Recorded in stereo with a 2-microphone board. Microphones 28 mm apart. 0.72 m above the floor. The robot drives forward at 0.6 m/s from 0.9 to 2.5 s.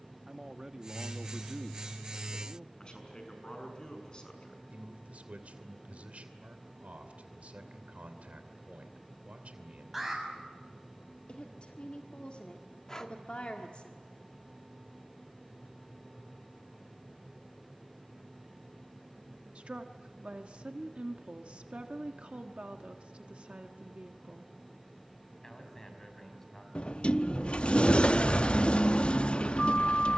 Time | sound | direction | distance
0.3 | a man speaking | 20° right (ahead or behind) | 0.8 m
2.8 | a man speaking | 30° left (ahead or behind) | 6 m
4.7 | a man speaking | 60° right (ahead or behind) | 2.5 m
9.9 | an alarm | 5° right (ahead or behind) | 7 m
11.3 | a woman speaking | 50° left (ahead or behind) | 1.6 m
12.9 | breathing | 25° left (ahead or behind) | 1.6 m
19.6 | a woman speaking | 50° right (ahead or behind) | 1.3 m
25.4 | a man speaking | 15° left (ahead or behind) | 5 m
26.8 | a sliding door | 45° left (ahead or behind) | 0.5 m